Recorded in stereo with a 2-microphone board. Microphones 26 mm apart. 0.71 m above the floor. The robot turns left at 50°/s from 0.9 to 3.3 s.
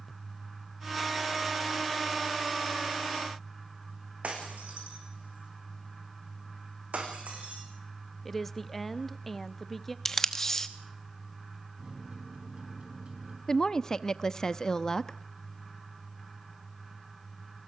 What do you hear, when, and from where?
4.2 s breaking glass: 60° right (ahead or behind), 5 m
8.2 s a woman speaking: 10° left (ahead or behind), 0.7 m
10.1 s tape being pulled: 20° left (ahead or behind), 1.0 m
11.8 s a microwave: 45° right (ahead or behind), 4 m
13.5 s a woman speaking: 25° left (ahead or behind), 0.6 m